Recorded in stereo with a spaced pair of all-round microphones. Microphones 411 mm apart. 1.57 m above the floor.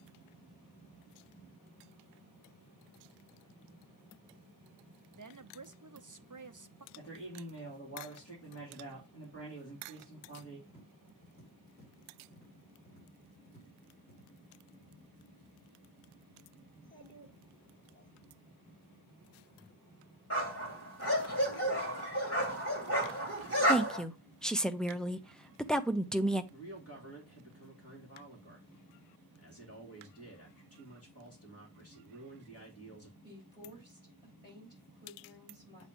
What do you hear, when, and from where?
5.2 s a woman speaking: 45° right (ahead or behind), 0.8 m
7.0 s a man speaking: 35° left (ahead or behind), 3.5 m
10.7 s tapping: 40° left (ahead or behind), 5.5 m
16.7 s a child speaking: 25° left (ahead or behind), 4 m
20.3 s a dog barking: 35° left (ahead or behind), 2.5 m
23.7 s a woman speaking: centre (ahead or behind), 0.8 m
26.5 s a man speaking: 35° left (ahead or behind), 3 m
33.2 s a woman speaking: 25° left (ahead or behind), 6 m